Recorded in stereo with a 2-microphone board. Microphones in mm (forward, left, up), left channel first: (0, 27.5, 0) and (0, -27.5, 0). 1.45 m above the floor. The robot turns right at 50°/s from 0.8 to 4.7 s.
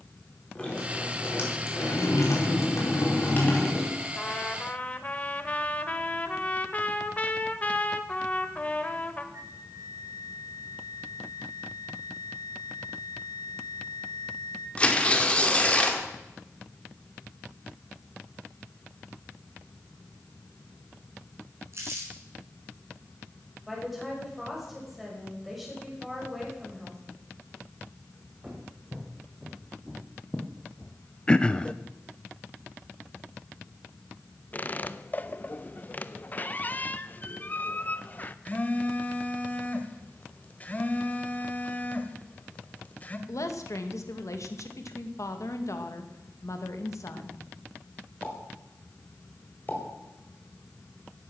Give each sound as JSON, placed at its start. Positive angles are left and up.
{"t": 0.6, "sound": "dripping", "azimuth_deg": 20, "distance_m": 4.5}
{"t": 4.2, "sound": "a trumpet", "side_deg": 25, "distance_m": 1.3}
{"t": 9.3, "sound": "a flute", "side_deg": -65, "distance_m": 2.0}
{"t": 14.8, "sound": "tearing paper", "side_deg": 25, "distance_m": 2.0}
{"t": 21.7, "sound": "crumpling", "side_deg": -55, "distance_m": 6.5}
{"t": 23.7, "sound": "a woman speaking", "side_deg": 0, "distance_m": 6.0}
{"t": 28.4, "sound": "footsteps", "side_deg": -15, "distance_m": 3.5}
{"t": 31.3, "sound": "throat clearing", "side_deg": 20, "distance_m": 0.6}
{"t": 34.5, "sound": "a squeak", "side_deg": 35, "distance_m": 0.6}
{"t": 38.5, "sound": "a phone buzzing", "side_deg": 30, "distance_m": 1.4}
{"t": 43.3, "sound": "a woman speaking", "side_deg": 75, "distance_m": 2.0}
{"t": 48.2, "sound": "a pop", "side_deg": 35, "distance_m": 4.0}